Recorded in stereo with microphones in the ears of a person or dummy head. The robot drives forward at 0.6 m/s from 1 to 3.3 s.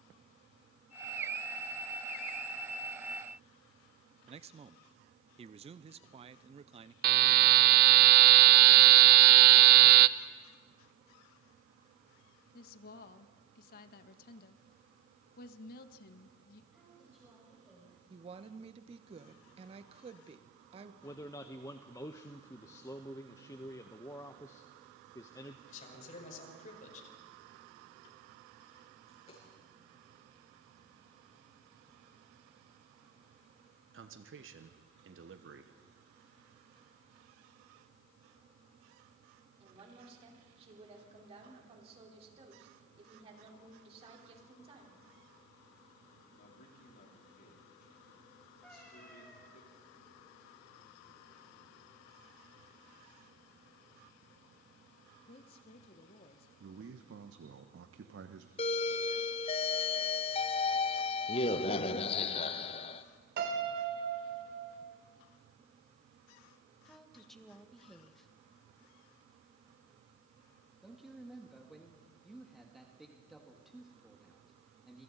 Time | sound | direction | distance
4.3 | a man speaking | 30° right (ahead or behind) | 0.6 m
7.0 | a buzzer | 55° right (ahead or behind) | 0.6 m
12.5 | a woman speaking | 55° left (ahead or behind) | 1.3 m
16.7 | a woman speaking | 10° right (ahead or behind) | 6 m
18.1 | a woman speaking | 35° right (ahead or behind) | 1.2 m
21.0 | a man speaking | 15° left (ahead or behind) | 0.8 m
25.7 | a man speaking | 45° left (ahead or behind) | 5 m
29.1 | a dropped coin | 40° left (ahead or behind) | 7 m
33.9 | a man speaking | 65° right (ahead or behind) | 1.2 m
39.6 | a woman speaking | 35° right (ahead or behind) | 4.5 m
46.3 | a man speaking | 55° left (ahead or behind) | 3.5 m
48.6 | a cat meowing | 10° left (ahead or behind) | 6.5 m
55.3 | a woman speaking | 35° left (ahead or behind) | 1.1 m
56.6 | a man speaking | 85° right | 1.2 m
58.6 | a doorbell | 30° left (ahead or behind) | 0.7 m
63.4 | a piano | 75° right (ahead or behind) | 2.5 m
66.8 | a woman speaking | centre (ahead or behind) | 1.6 m
70.8 | a man speaking | centre (ahead or behind) | 1.8 m